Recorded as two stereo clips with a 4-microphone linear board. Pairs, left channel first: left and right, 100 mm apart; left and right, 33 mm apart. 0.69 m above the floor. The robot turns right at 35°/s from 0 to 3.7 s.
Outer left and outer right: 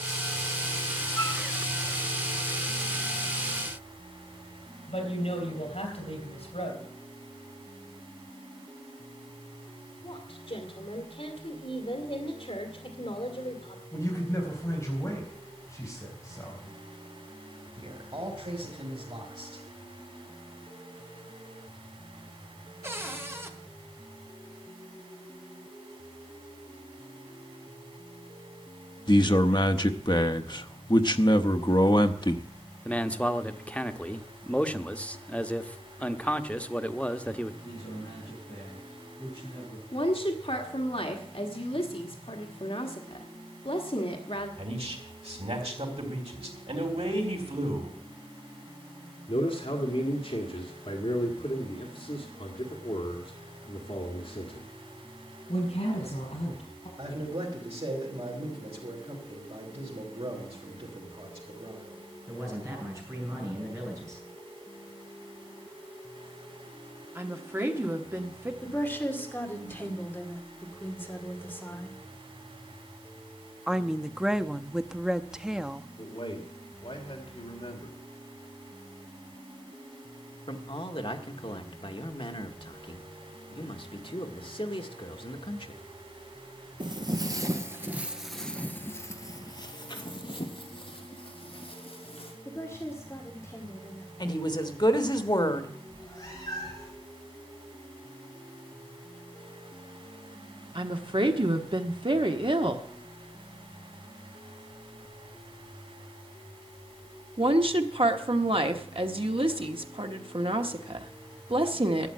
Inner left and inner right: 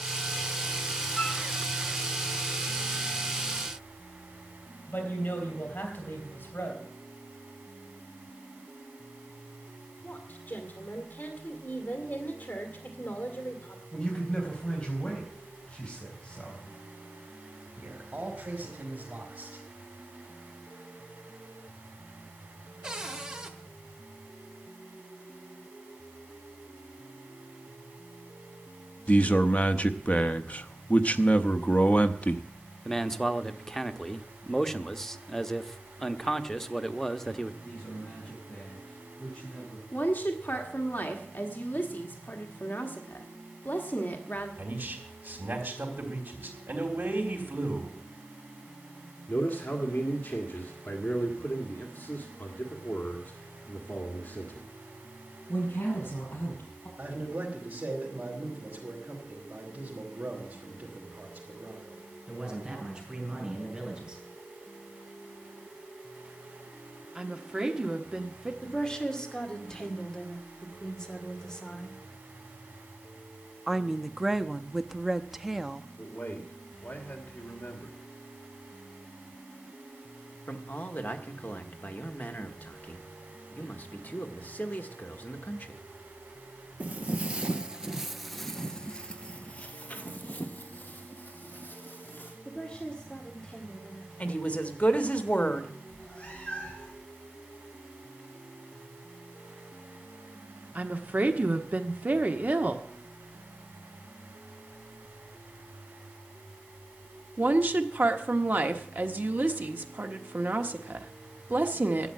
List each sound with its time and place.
1.2 s a flute: 30° left (ahead or behind), 0.7 m; by 1.4 s 40° left (ahead or behind), 0.7 m
4.9 s a woman speaking: 80° left, 3.5 m
10.0 s a woman speaking: 70° left (ahead or behind), 2.5 m
13.9 s a man speaking: 30° left (ahead or behind), 4 m
17.8 s a man speaking: 60° right (ahead or behind), 2.5 m
22.8 s a cupboard door: 25° right (ahead or behind), 1.5 m
29.1 s a man speaking: 45° left (ahead or behind), 0.8 m
32.9 s a man speaking: 15° left (ahead or behind), 0.8 m
37.6 s a man speaking: 35° left (ahead or behind), 6 m
39.9 s a woman speaking: 65° left (ahead or behind), 1.6 m
44.6 s a man speaking: 80° right, 3.5 m
49.3 s a man speaking: 65° left (ahead or behind), 2.0 m
55.5 s a woman speaking: 80° left, 7 m
57.0 s a man speaking: 70° right (ahead or behind), 3 m
62.3 s a man speaking: 30° right (ahead or behind), 6.5 m
67.2 s a woman speaking: 25° right (ahead or behind), 1.6 m
68.6 s a woman speaking: 20° left (ahead or behind), 2.5 m
73.7 s a woman speaking: 5° right (ahead or behind), 0.7 m
76.0 s a man speaking: 60° left (ahead or behind), 3 m
80.5 s a man speaking: 60° left (ahead or behind), 1.4 m
86.8 s footsteps: 50° right (ahead or behind), 1.1 m; by 92.3 s 70° left (ahead or behind), 2.5 m
92.5 s a woman speaking: 25° left (ahead or behind), 1.7 m
94.2 s a woman speaking: 45° left (ahead or behind), 1.4 m
95.9 s a cat meowing: 35° left (ahead or behind), 5 m
100.8 s a woman speaking: 55° right (ahead or behind), 1.2 m
107.4 s a woman speaking: 60° right (ahead or behind), 1.1 m